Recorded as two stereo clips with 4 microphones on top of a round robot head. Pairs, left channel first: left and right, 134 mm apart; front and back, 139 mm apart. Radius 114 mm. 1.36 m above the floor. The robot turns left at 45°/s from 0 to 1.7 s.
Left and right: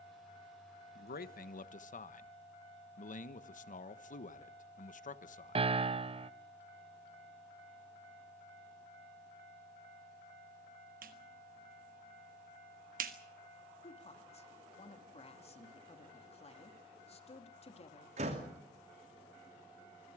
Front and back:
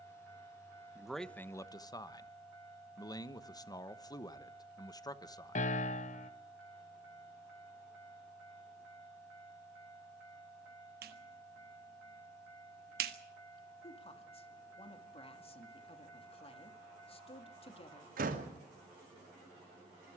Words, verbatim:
The gray thing leapt aside. Maling with a snarl flew at it and was struck aside. Two pots, one of brass and the other of clay, stood together.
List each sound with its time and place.
0.9 s a man speaking: 100° left, 1.2 m; by 5.6 s 65° left, 1.2 m
5.5 s a piano: 40° right, 0.8 m
11.0 s a clap: 140° right, 1.1 m
13.8 s a woman speaking: 50° left, 3 m
18.2 s a door slam: 145° right, 2.5 m